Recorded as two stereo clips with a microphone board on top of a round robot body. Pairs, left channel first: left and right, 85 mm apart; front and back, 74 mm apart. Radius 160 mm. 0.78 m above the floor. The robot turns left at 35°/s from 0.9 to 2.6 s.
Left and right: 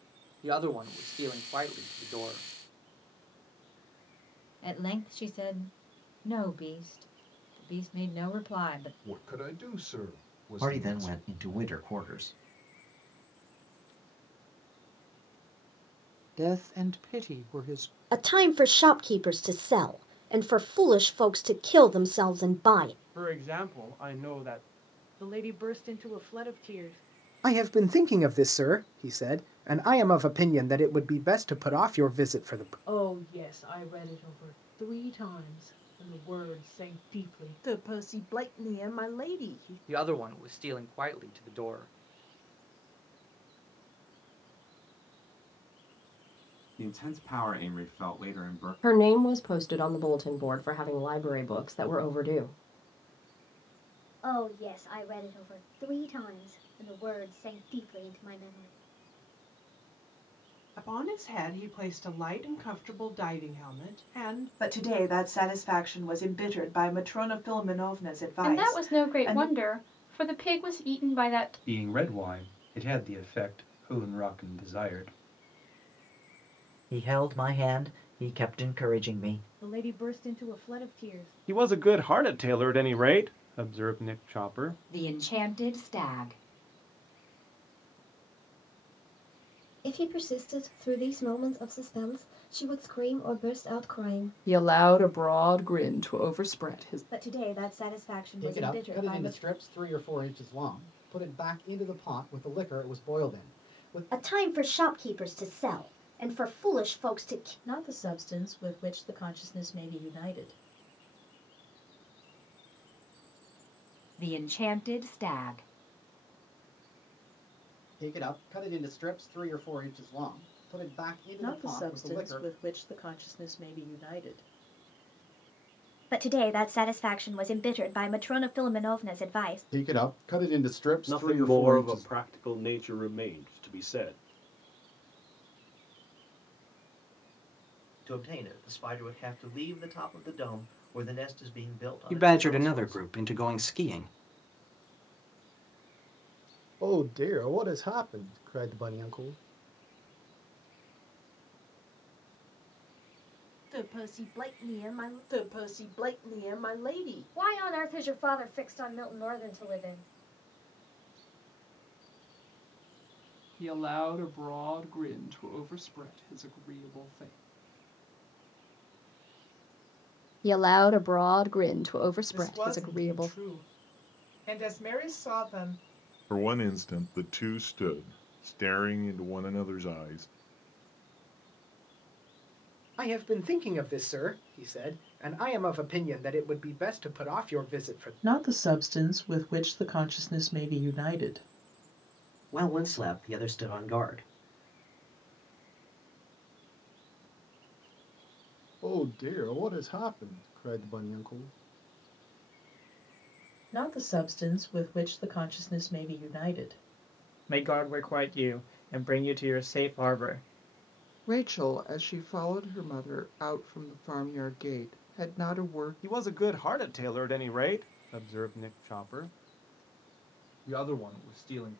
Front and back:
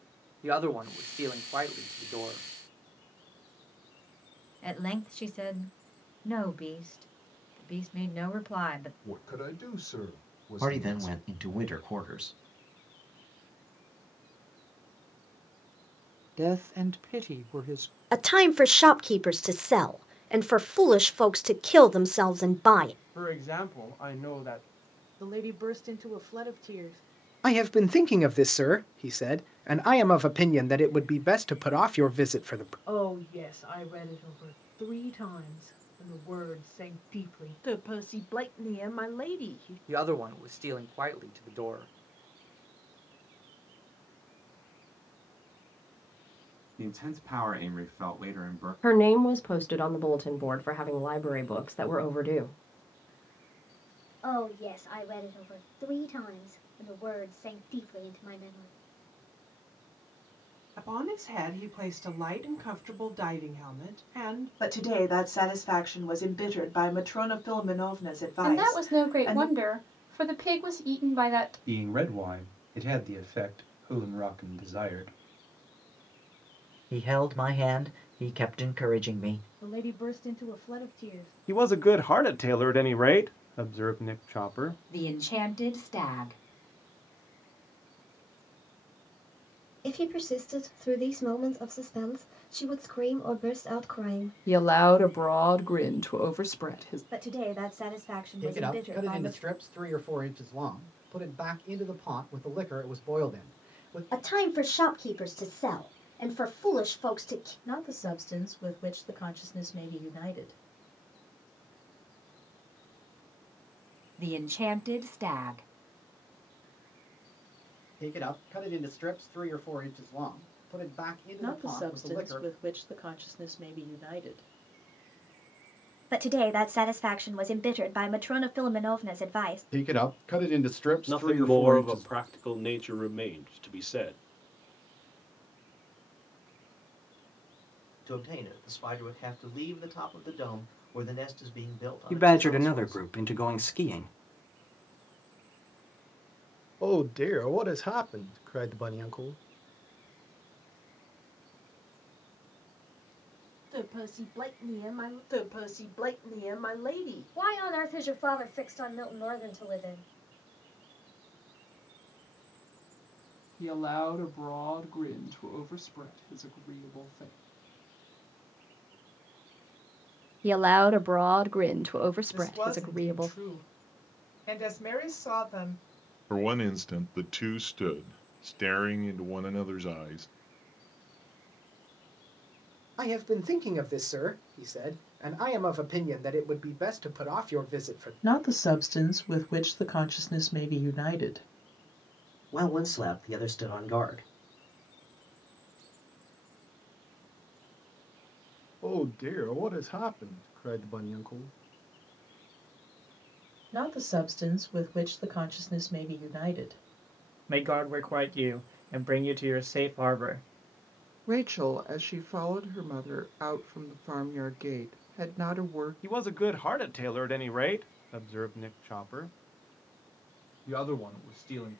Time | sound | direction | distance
0.4 | a man speaking | 115° right | 0.9 m
4.6 | a woman speaking | 75° left | 0.8 m
9.0 | a man speaking | 15° right | 1.5 m
10.6 | a man speaking | 110° right | 1.1 m
16.4 | a woman speaking | 135° right | 0.6 m
18.1 | a woman speaking | 100° right | 0.6 m
23.1 | a man speaking | 30° right | 1.0 m
25.2 | a woman speaking | 160° right | 0.8 m
27.4 | a man speaking | 85° right | 0.5 m
32.9 | a woman speaking | 65° left | 1.2 m
37.6 | a woman speaking | 55° left | 0.8 m
39.9 | a man speaking | 160° right | 0.8 m
46.8 | a man speaking | 140° left | 1.8 m
48.8 | a woman speaking | 60° left | 0.6 m
54.2 | a woman speaking | 40° left | 1.3 m
60.8 | a woman speaking | 150° left | 1.4 m
64.6 | a woman speaking | 30° left | 1.5 m
68.4 | a woman speaking | 155° left | 1.4 m
71.7 | a man speaking | 165° left | 1.3 m
76.9 | a man speaking | 130° right | 0.9 m
79.6 | a woman speaking | 25° left | 1.0 m
81.5 | a man speaking | 30° right | 0.6 m
84.9 | a woman speaking | 40° left | 1.2 m
89.8 | a woman speaking | 75° left | 1.2 m
94.5 | a woman speaking | 40° left | 0.7 m
97.1 | a woman speaking | 110° left | 1.1 m
98.4 | a man speaking | 110° left | 1.0 m
104.1 | a woman speaking | 25° right | 1.3 m
107.7 | a woman speaking | 45° left | 1.7 m
114.2 | a woman speaking | 145° left | 0.9 m
118.0 | a man speaking | 55° left | 1.4 m
121.4 | a woman speaking | 135° left | 1.2 m
126.1 | a woman speaking | 145° left | 1.1 m
129.7 | a man speaking | 70° left | 0.8 m
131.1 | a man speaking | 75° left | 1.2 m
138.1 | a man speaking | 15° left | 1.3 m
142.1 | a man speaking | 10° left | 0.9 m
146.8 | a man speaking | 80° right | 0.6 m
153.7 | a woman speaking | 175° right | 1.2 m
155.3 | a woman speaking | 45° left | 1.3 m
157.4 | a woman speaking | 30° left | 1.6 m
163.6 | a woman speaking | 10° right | 1.6 m
170.4 | a woman speaking | 120° left | 0.5 m
172.3 | a woman speaking | 45° left | 1.6 m
176.3 | a man speaking | 100° left | 0.6 m
183.0 | a man speaking | 160° right | 1.0 m
188.2 | a woman speaking | 40° right | 0.9 m
192.5 | a man speaking | 25° left | 1.6 m
198.8 | a man speaking | 70° left | 0.7 m
203.7 | a woman speaking | 140° left | 1.6 m
207.5 | a man speaking | 140° left | 0.6 m
211.3 | a woman speaking | 135° left | 0.6 m
216.0 | a man speaking | 60° left | 0.6 m
220.7 | a man speaking | 60° left | 0.9 m